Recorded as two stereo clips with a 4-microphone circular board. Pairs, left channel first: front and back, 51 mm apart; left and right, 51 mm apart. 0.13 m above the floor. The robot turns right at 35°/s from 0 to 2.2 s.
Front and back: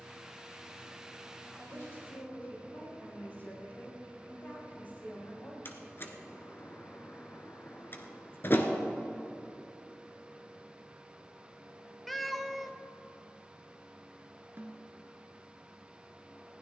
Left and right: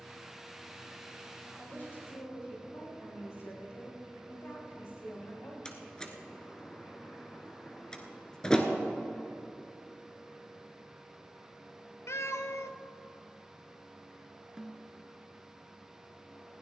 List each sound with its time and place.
1.6 s a woman speaking: 30° left, 6 m; by 5.5 s 50° left, 6 m
5.7 s a door slam: 20° left, 1.5 m
12.1 s a cat meowing: 90° left, 0.6 m
14.6 s a snare drum: 170° right, 1.3 m